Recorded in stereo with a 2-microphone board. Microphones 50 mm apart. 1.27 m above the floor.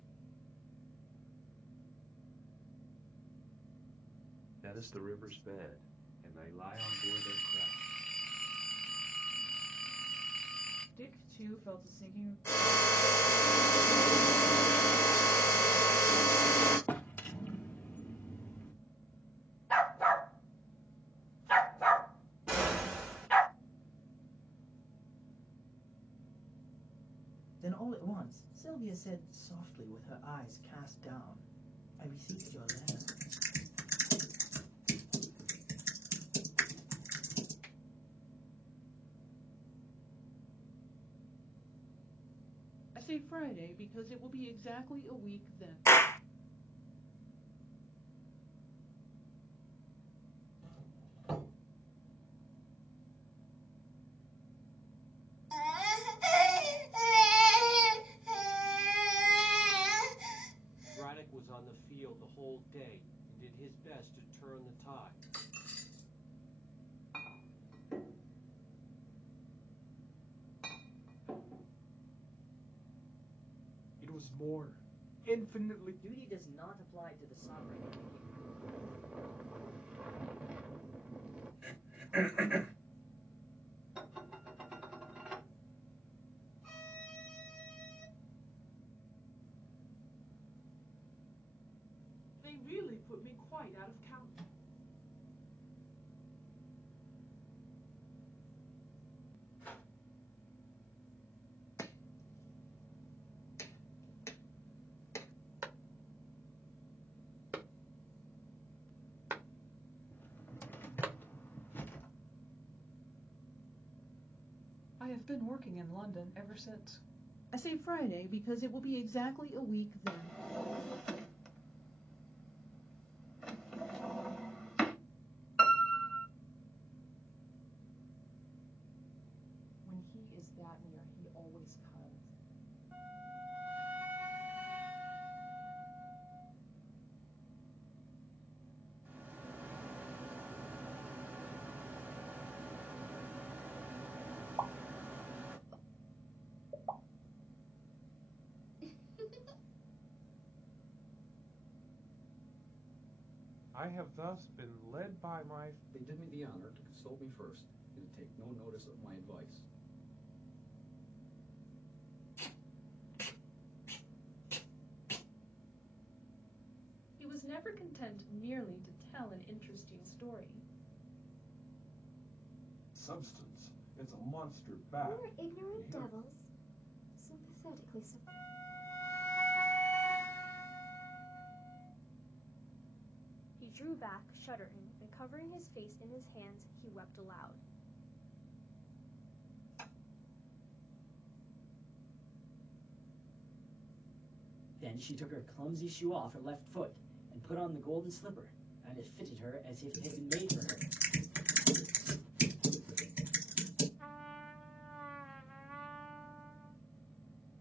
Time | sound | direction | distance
4.6 | a man speaking | 50° right (ahead or behind) | 0.8 m
6.8 | a phone ringing | 10° left (ahead or behind) | 0.6 m
11.0 | a woman speaking | 45° left (ahead or behind) | 0.9 m
12.4 | a drill | 60° left (ahead or behind) | 1.2 m
16.9 | a drawer | 40° left (ahead or behind) | 0.5 m
19.7 | a dog barking | 25° left (ahead or behind) | 1.1 m
22.5 | an explosion | 20° right (ahead or behind) | 2.5 m
27.6 | a man speaking | 65° left (ahead or behind) | 1.4 m
32.3 | typing on a keyboard | 60° right (ahead or behind) | 0.9 m
37.6 | a finger snap | 35° right (ahead or behind) | 2 m
43.0 | a woman speaking | 30° left (ahead or behind) | 0.7 m
45.9 | a clap | 60° left (ahead or behind) | 0.5 m
50.6 | a doorbell | 15° right (ahead or behind) | 3 m
55.5 | a baby crying | 10° right (ahead or behind) | 1.1 m
61.0 | a man speaking | 50° left (ahead or behind) | 1.1 m
65.2 | a dropped coin | 35° left (ahead or behind) | 1.5 m
67.1 | a clink | 10° left (ahead or behind) | 1.0 m
74.0 | a man speaking | 35° left (ahead or behind) | 0.9 m
76.0 | a man speaking | 40° left (ahead or behind) | 1.1 m
77.4 | snoring | 20° right (ahead or behind) | 0.7 m
81.6 | throat clearing | 25° right (ahead or behind) | 2.5 m
84.0 | dishes clattering | 15° right (ahead or behind) | 1.8 m
86.6 | a violin | 15° left (ahead or behind) | 1.9 m
92.4 | a woman speaking | 55° left (ahead or behind) | 1.4 m
94.3 | a microwave | 10° right (ahead or behind) | 3 m
99.6 | a whoosh | 35° left (ahead or behind) | 1.2 m
101.8 | chopping | 75° left (ahead or behind) | 0.8 m
105.6 | a clap | 40° right (ahead or behind) | 0.9 m
110.1 | a cupboard door | 45° left (ahead or behind) | 0.7 m
115.0 | a woman speaking | 10° left (ahead or behind) | 1.1 m
117.5 | a woman speaking | 75° left (ahead or behind) | 0.8 m
120.1 | a drawer | 10° left (ahead or behind) | 1.2 m
125.6 | a piano | 20° left (ahead or behind) | 1.3 m
129.8 | a woman speaking | 65° left (ahead or behind) | 1.3 m
132.9 | a flute | 35° right (ahead or behind) | 0.8 m
139.1 | a rattle | 35° right (ahead or behind) | 0.9 m
144.6 | a pop | 70° right (ahead or behind) | 0.6 m
148.8 | a giggle | 10° right (ahead or behind) | 2.5 m
153.7 | a man speaking | 75° right (ahead or behind) | 0.6 m
155.9 | a man speaking | 30° right (ahead or behind) | 2.0 m
162.4 | tape being pulled | 55° left (ahead or behind) | 1.0 m
167.2 | a woman speaking | 45° left (ahead or behind) | 1.4 m
172.9 | a man speaking | 80° left | 1.5 m
175.1 | a woman speaking | 70° left (ahead or behind) | 0.7 m
178.3 | a flute | 60° left (ahead or behind) | 1.0 m
183.6 | a woman speaking | 75° left (ahead or behind) | 0.5 m
189.8 | tapping | 65° left (ahead or behind) | 0.9 m
194.8 | a man speaking | 5° right (ahead or behind) | 1.8 m
199.9 | typing on a keyboard | 35° right (ahead or behind) | 0.9 m
204.0 | a trumpet | 10° right (ahead or behind) | 0.8 m